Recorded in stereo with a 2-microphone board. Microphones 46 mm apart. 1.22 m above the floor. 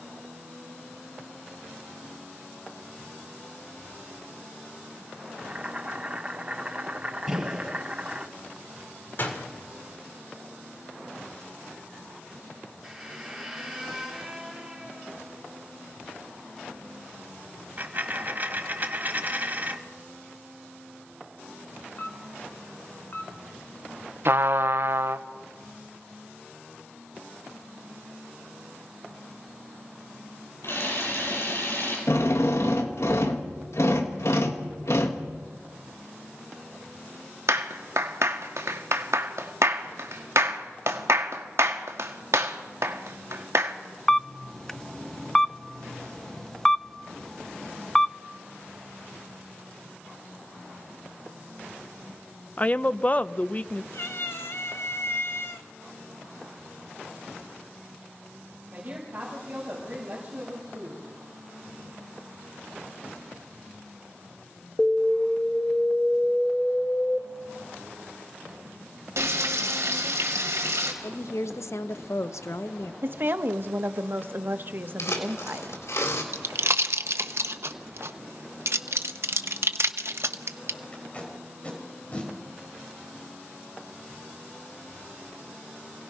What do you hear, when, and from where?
5.4 s boiling: 20° right (ahead or behind), 1.1 m
7.3 s a gunshot: 5° right (ahead or behind), 9.5 m
9.2 s a door slam: 45° left (ahead or behind), 3 m
12.8 s a squeak: 5° right (ahead or behind), 7.5 m
17.8 s a dropped coin: 40° right (ahead or behind), 1.3 m
22.0 s a camera shutter: 45° left (ahead or behind), 2 m
24.2 s a trumpet: 55° right (ahead or behind), 0.8 m
30.6 s a camera shutter: 60° left (ahead or behind), 9.5 m
32.1 s a drill: 75° left (ahead or behind), 1.6 m
37.5 s a clap: 80° right, 1.6 m
44.1 s a camera shutter: 10° left (ahead or behind), 0.5 m
52.6 s a woman speaking: 30° left (ahead or behind), 0.6 m
53.9 s a cat meowing: 70° left (ahead or behind), 1.6 m
58.7 s a woman speaking: 30° right (ahead or behind), 5.5 m
64.8 s an alarm: 25° left (ahead or behind), 1.9 m
69.2 s frying: 80° right, 3.5 m
71.0 s a woman speaking: 80° left, 0.8 m
73.0 s a woman speaking: 50° right (ahead or behind), 1.1 m
75.0 s tearing paper: 80° left, 3.5 m
76.3 s a pop: 65° right (ahead or behind), 0.9 m
80.9 s tape being pulled: 25° left (ahead or behind), 5 m